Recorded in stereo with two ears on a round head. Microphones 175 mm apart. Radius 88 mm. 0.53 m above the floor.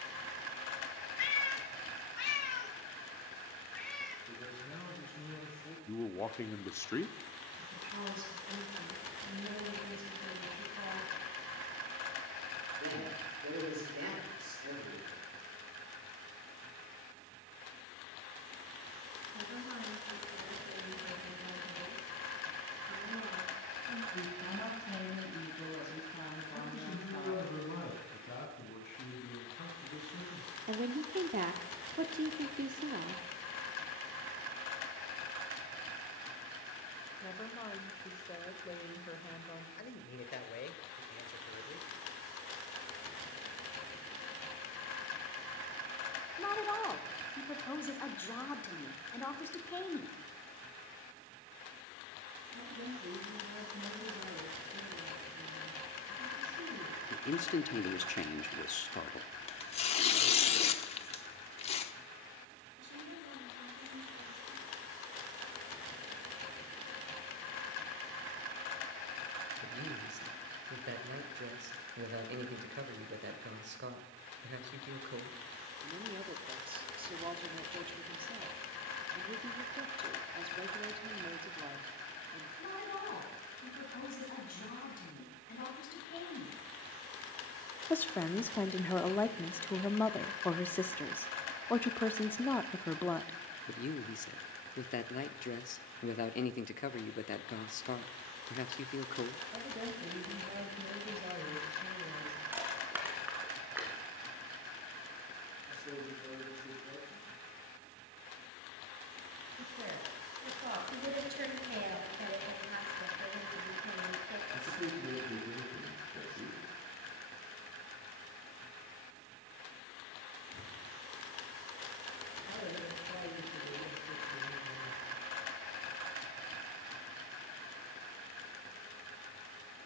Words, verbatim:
You were walking in the street? There was ants everywhere. We cannot tame an eagle as we can a barnyard fowl. And when he came back, what do you think you saw? Never mind, she said, laying her hand on... I didn't mean it that way, he answered hurriedly. Not at all. He proposes a job to me and offers to pay me. Evidently, he had no desire to terrorize the man. You can see. The instantaneous change was startling. The chamber warden imprisons those people. Amused, with that night dress, and without anything to cover you but that gauze scarf, perhaps you feel cold? In any other place, Sir Walter might judge for himself, and would be looked up to as regulating modes of life. In Not at all. He proposes a job to me and offers to pay me. His friends find in her a likeness to her mother or her sisters, or to persons not of her blood. But you, he said, with that night dress, and without anything to cover you but that gauze scarf, perhaps you feel cold? Evidently, he had no desire to terrorize. I suppose you've heard of his good fortune? Mister, your father... He would have turned pale had it been possible for him to become any paler. I suppose you won't read anything, Jessie. However, while you wish you would, let's just remain here and laugh.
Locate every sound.
1.2 s a cat meowing: 75° left (ahead or behind), 1.5 m; by 4.2 s centre (ahead or behind), 2 m
4.3 s a man speaking: 10° left (ahead or behind), 7 m
5.9 s a man speaking: 15° left (ahead or behind), 0.7 m
7.6 s a woman speaking: 50° right (ahead or behind), 4.5 m
12.8 s a man speaking: 85° right, 9 m
19.3 s a woman speaking: 65° right (ahead or behind), 5 m
24.1 s a woman speaking: 30° left (ahead or behind), 5 m
26.5 s a man speaking: 60° left (ahead or behind), 4 m
30.7 s a woman speaking: 45° right (ahead or behind), 0.9 m
37.2 s a woman speaking: 20° left (ahead or behind), 1.9 m
39.8 s a man speaking: 50° left (ahead or behind), 1.9 m
46.4 s a woman speaking: 10° left (ahead or behind), 1.5 m
52.5 s a woman speaking: 60° right (ahead or behind), 5.5 m
57.1 s a man speaking: 40° left (ahead or behind), 0.9 m
59.3 s tearing paper: 30° left (ahead or behind), 0.9 m
62.8 s a woman speaking: 60° right (ahead or behind), 2 m
69.6 s a man speaking: 60° right (ahead or behind), 1.9 m
75.8 s a woman speaking: 30° right (ahead or behind), 1.3 m
82.6 s a woman speaking: 45° left (ahead or behind), 5 m
87.9 s a woman speaking: 10° left (ahead or behind), 0.7 m
93.7 s a man speaking: 40° left (ahead or behind), 0.8 m
99.5 s a woman speaking: 35° right (ahead or behind), 2.5 m
102.5 s crushing: 10° right (ahead or behind), 2.5 m
105.7 s a man speaking: 5° right (ahead or behind), 7.5 m
109.6 s a woman speaking: 45° right (ahead or behind), 3.5 m
110.9 s a woman speaking: 55° right (ahead or behind), 3 m
114.5 s a man speaking: 20° right (ahead or behind), 5.5 m
120.5 s an explosion: 55° left (ahead or behind), 1.5 m
122.5 s a man speaking: 60° left (ahead or behind), 10 m